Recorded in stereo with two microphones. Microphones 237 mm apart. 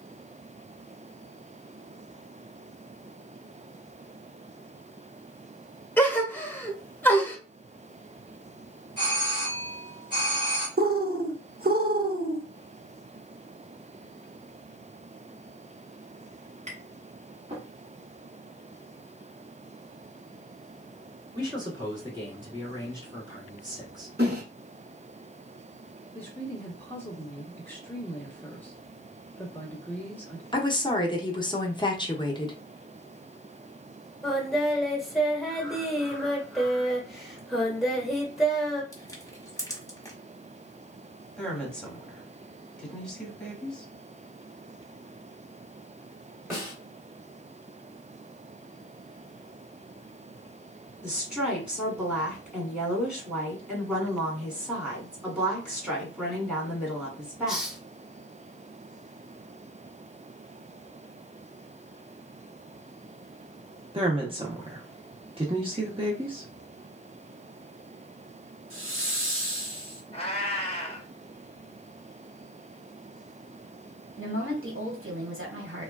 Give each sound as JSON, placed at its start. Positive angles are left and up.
{"t": 6.0, "sound": "a gasp", "side_deg": 10, "distance_m": 0.7}
{"t": 9.0, "sound": "a doorbell", "side_deg": -20, "distance_m": 1.9}
{"t": 10.8, "sound": "a bird", "side_deg": -40, "distance_m": 0.5}
{"t": 16.7, "sound": "tapping", "side_deg": -30, "distance_m": 1.8}
{"t": 21.3, "sound": "a man speaking", "side_deg": -20, "distance_m": 1.5}
{"t": 24.2, "sound": "a whoosh", "side_deg": -45, "distance_m": 1.2}
{"t": 26.1, "sound": "a woman speaking", "side_deg": 10, "distance_m": 1.0}
{"t": 30.5, "sound": "a woman speaking", "side_deg": 20, "distance_m": 0.7}
{"t": 34.2, "sound": "singing", "side_deg": 0, "distance_m": 1.0}
{"t": 38.9, "sound": "crushing", "side_deg": 15, "distance_m": 0.9}
{"t": 41.4, "sound": "a woman speaking", "side_deg": 5, "distance_m": 1.3}
{"t": 46.5, "sound": "a snare drum", "side_deg": -10, "distance_m": 1.6}
{"t": 51.0, "sound": "a woman speaking", "side_deg": -5, "distance_m": 1.7}
{"t": 57.5, "sound": "a hiss", "side_deg": -5, "distance_m": 0.8}
{"t": 63.9, "sound": "a woman speaking", "side_deg": -25, "distance_m": 0.7}
{"t": 68.7, "sound": "a hiss", "side_deg": -60, "distance_m": 0.9}
{"t": 70.1, "sound": "a cat meowing", "side_deg": 25, "distance_m": 0.9}
{"t": 74.2, "sound": "a woman speaking", "side_deg": -60, "distance_m": 1.5}